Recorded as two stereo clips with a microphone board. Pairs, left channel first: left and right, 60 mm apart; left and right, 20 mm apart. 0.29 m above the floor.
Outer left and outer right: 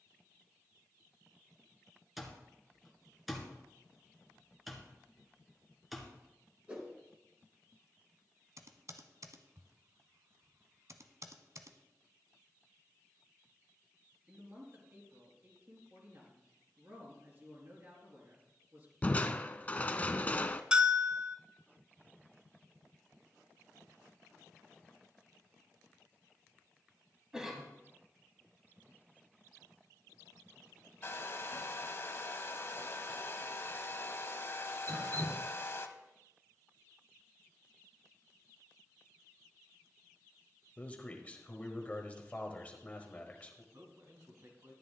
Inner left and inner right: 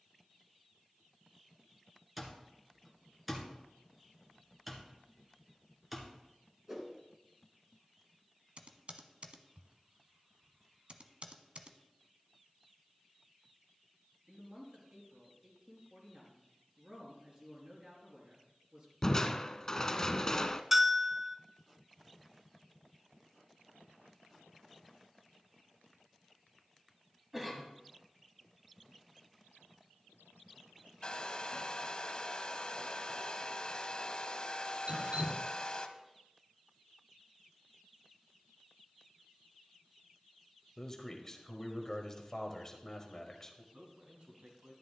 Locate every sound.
2.2 s an alarm clock: centre (ahead or behind), 1.8 m
6.7 s a whoosh: 20° right (ahead or behind), 2.5 m
8.6 s typing on a keyboard: 60° right (ahead or behind), 0.8 m
14.3 s a man speaking: 40° right (ahead or behind), 3.5 m
19.0 s crushing: 25° left (ahead or behind), 0.5 m
20.7 s a bell: 15° right (ahead or behind), 0.5 m
27.3 s a cough: 10° right (ahead or behind), 1.9 m
31.0 s a hair dryer: 45° left (ahead or behind), 0.8 m
34.9 s dripping: 70° right (ahead or behind), 1.2 m
40.8 s a man speaking: 25° left (ahead or behind), 1.4 m
43.7 s a man speaking: 50° right (ahead or behind), 2.5 m